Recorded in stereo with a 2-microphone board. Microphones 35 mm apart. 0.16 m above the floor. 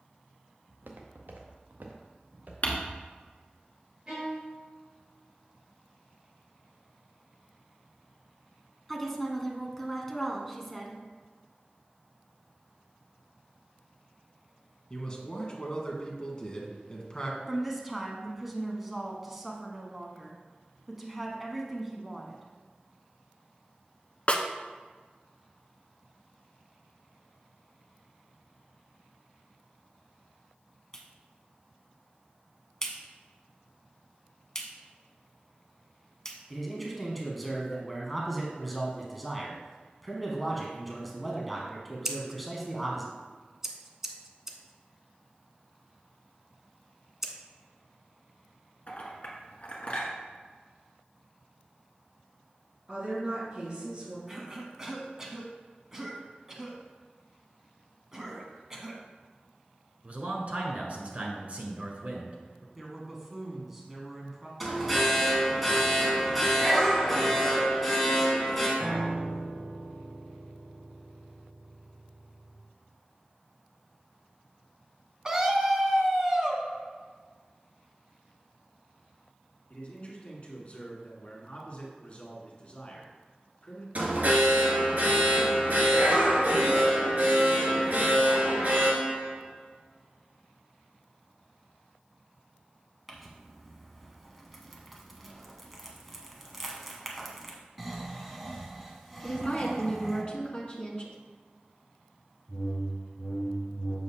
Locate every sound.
0.7 s footsteps: 80° right, 1.4 m; by 2.5 s 60° right (ahead or behind), 2 m
2.6 s crumpling: 50° left (ahead or behind), 1.4 m
4.1 s a violin: 30° right (ahead or behind), 3 m
8.9 s a woman speaking: 10° left (ahead or behind), 1.2 m
14.9 s a man speaking: 25° left (ahead or behind), 1.5 m
17.5 s a woman speaking: 5° right (ahead or behind), 1.1 m
24.3 s a snare drum: 40° left (ahead or behind), 0.7 m
30.9 s a clap: 20° left (ahead or behind), 0.9 m
36.5 s a man speaking: centre (ahead or behind), 1.0 m
42.0 s scissors: 15° right (ahead or behind), 0.8 m
48.9 s a clink: 45° left (ahead or behind), 1.5 m
52.9 s a woman speaking: 30° right (ahead or behind), 3 m
54.3 s a cough: 15° right (ahead or behind), 1.2 m
60.0 s a man speaking: 45° right (ahead or behind), 1.7 m
62.8 s a man speaking: 10° right (ahead or behind), 1.5 m
64.6 s an alarm: centre (ahead or behind), 1.9 m
68.8 s a piano: 70° right (ahead or behind), 2 m
75.2 s a scream: 20° right (ahead or behind), 1.1 m
79.7 s a man speaking: 40° left (ahead or behind), 1.6 m
84.0 s an alarm: 55° right (ahead or behind), 1.9 m
93.1 s crumpling: centre (ahead or behind), 1.2 m
97.8 s snoring: centre (ahead or behind), 1.3 m
99.2 s a woman speaking: 35° left (ahead or behind), 1.6 m
102.5 s a whoosh: 30° left (ahead or behind), 3 m